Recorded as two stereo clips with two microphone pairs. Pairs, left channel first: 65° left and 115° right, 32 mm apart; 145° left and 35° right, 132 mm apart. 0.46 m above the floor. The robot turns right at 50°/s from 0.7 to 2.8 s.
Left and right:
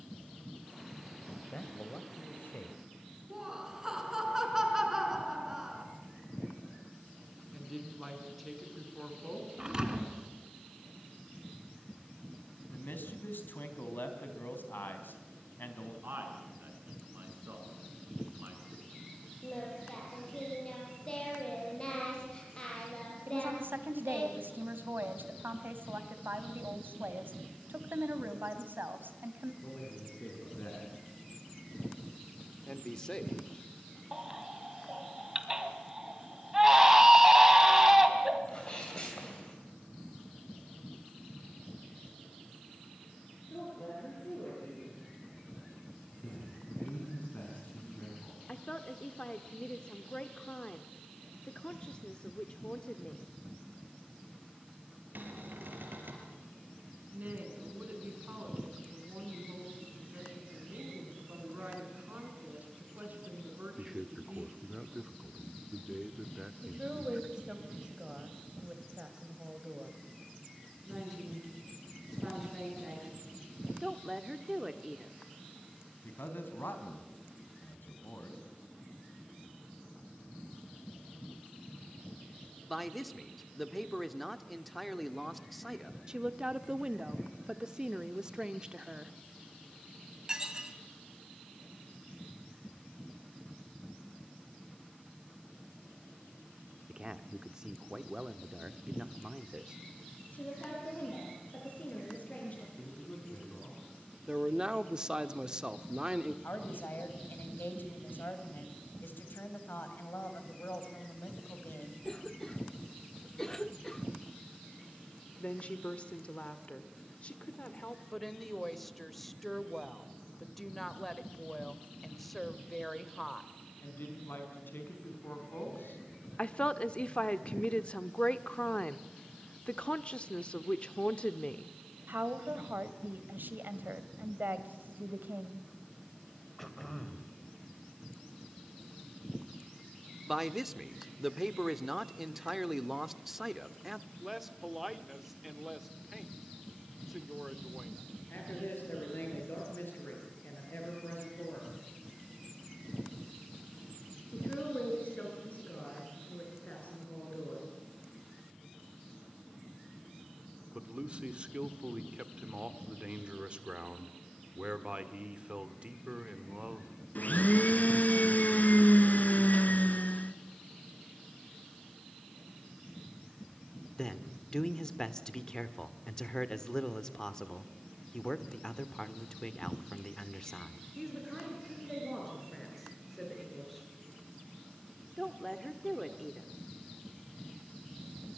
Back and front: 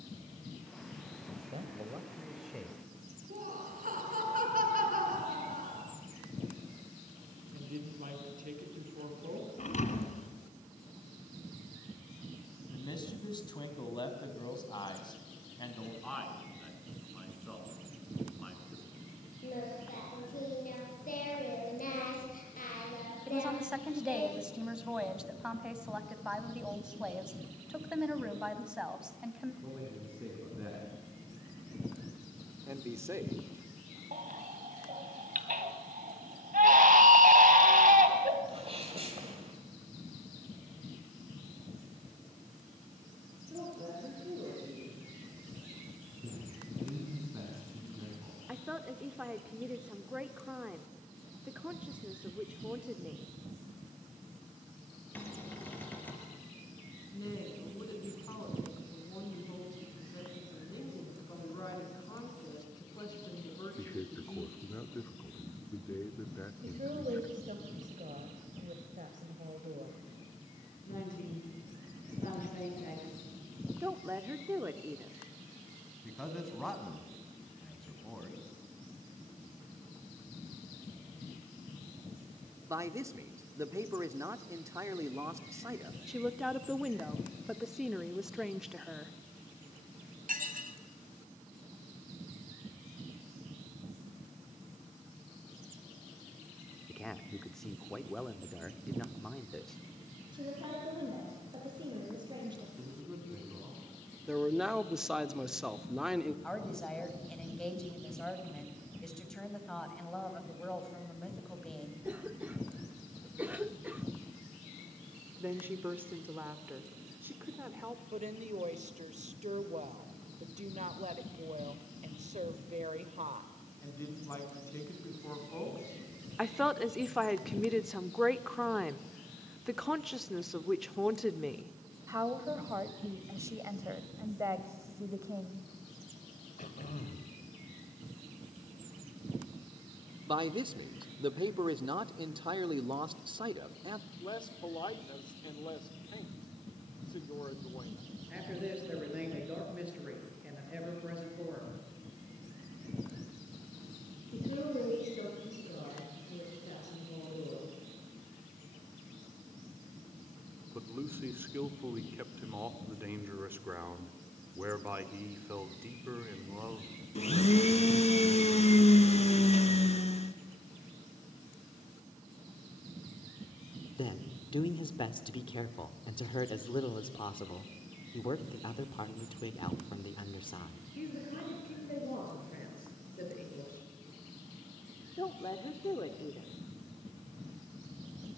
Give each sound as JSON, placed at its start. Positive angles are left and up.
{"t": 1.5, "sound": "a man speaking", "azimuth_deg": 5, "distance_m": 2.0}
{"t": 3.3, "sound": "laughter", "azimuth_deg": -35, "distance_m": 6.0}
{"t": 7.5, "sound": "a woman speaking", "azimuth_deg": -20, "distance_m": 4.0}
{"t": 9.6, "sound": "a thud", "azimuth_deg": 180, "distance_m": 2.0}
{"t": 12.7, "sound": "a man speaking", "azimuth_deg": 90, "distance_m": 3.5}
{"t": 16.0, "sound": "a man speaking", "azimuth_deg": -130, "distance_m": 6.0}
{"t": 19.4, "sound": "singing", "azimuth_deg": 135, "distance_m": 7.0}
{"t": 23.3, "sound": "a woman speaking", "azimuth_deg": -115, "distance_m": 2.5}
{"t": 29.6, "sound": "a man speaking", "azimuth_deg": 40, "distance_m": 5.0}
{"t": 32.7, "sound": "a man speaking", "azimuth_deg": 20, "distance_m": 1.3}
{"t": 34.1, "sound": "a baby crying", "azimuth_deg": -35, "distance_m": 2.5}
{"t": 38.5, "sound": "a sneeze", "azimuth_deg": 10, "distance_m": 2.5}
{"t": 43.5, "sound": "a woman speaking", "azimuth_deg": 35, "distance_m": 10.0}
{"t": 46.2, "sound": "a man speaking", "azimuth_deg": 35, "distance_m": 6.0}
{"t": 48.5, "sound": "a woman speaking", "azimuth_deg": 45, "distance_m": 1.1}
{"t": 55.1, "sound": "a cupboard door", "azimuth_deg": -135, "distance_m": 5.0}
{"t": 57.1, "sound": "a woman speaking", "azimuth_deg": -150, "distance_m": 6.5}
{"t": 63.8, "sound": "a man speaking", "azimuth_deg": -175, "distance_m": 0.8}
{"t": 66.6, "sound": "a woman speaking", "azimuth_deg": -50, "distance_m": 2.0}
{"t": 70.9, "sound": "a woman speaking", "azimuth_deg": 165, "distance_m": 8.5}
{"t": 73.8, "sound": "a woman speaking", "azimuth_deg": -65, "distance_m": 1.0}
{"t": 76.0, "sound": "a man speaking", "azimuth_deg": 60, "distance_m": 3.0}
{"t": 82.7, "sound": "a man speaking", "azimuth_deg": -25, "distance_m": 1.1}
{"t": 86.1, "sound": "a woman speaking", "azimuth_deg": -115, "distance_m": 0.7}
{"t": 90.3, "sound": "dishes clattering", "azimuth_deg": -40, "distance_m": 2.0}
{"t": 96.9, "sound": "a man speaking", "azimuth_deg": -130, "distance_m": 0.7}
{"t": 100.3, "sound": "a woman speaking", "azimuth_deg": 25, "distance_m": 9.0}
{"t": 102.8, "sound": "a man speaking", "azimuth_deg": 45, "distance_m": 5.0}
{"t": 104.3, "sound": "a man speaking", "azimuth_deg": -115, "distance_m": 1.0}
{"t": 106.4, "sound": "a woman speaking", "azimuth_deg": 60, "distance_m": 3.0}
{"t": 112.0, "sound": "a cough", "azimuth_deg": 25, "distance_m": 0.7}
{"t": 115.4, "sound": "a woman speaking", "azimuth_deg": 35, "distance_m": 1.4}
{"t": 118.1, "sound": "a woman speaking", "azimuth_deg": -15, "distance_m": 1.5}
{"t": 123.8, "sound": "a woman speaking", "azimuth_deg": 75, "distance_m": 5.0}
{"t": 126.4, "sound": "a woman speaking", "azimuth_deg": 55, "distance_m": 0.8}
{"t": 132.1, "sound": "a woman speaking", "azimuth_deg": -100, "distance_m": 1.8}
{"t": 136.6, "sound": "throat clearing", "azimuth_deg": 150, "distance_m": 2.0}
{"t": 140.3, "sound": "a man speaking", "azimuth_deg": -40, "distance_m": 0.8}
{"t": 144.2, "sound": "a man speaking", "azimuth_deg": 170, "distance_m": 1.1}
{"t": 148.3, "sound": "a man speaking", "azimuth_deg": 50, "distance_m": 7.5}
{"t": 154.3, "sound": "a woman speaking", "azimuth_deg": 110, "distance_m": 8.5}
{"t": 160.7, "sound": "a man speaking", "azimuth_deg": -95, "distance_m": 1.6}
{"t": 167.2, "sound": "a blender", "azimuth_deg": 110, "distance_m": 1.2}
{"t": 174.0, "sound": "a man speaking", "azimuth_deg": 130, "distance_m": 1.2}
{"t": 180.9, "sound": "a woman speaking", "azimuth_deg": 160, "distance_m": 7.5}
{"t": 185.2, "sound": "a woman speaking", "azimuth_deg": 160, "distance_m": 1.3}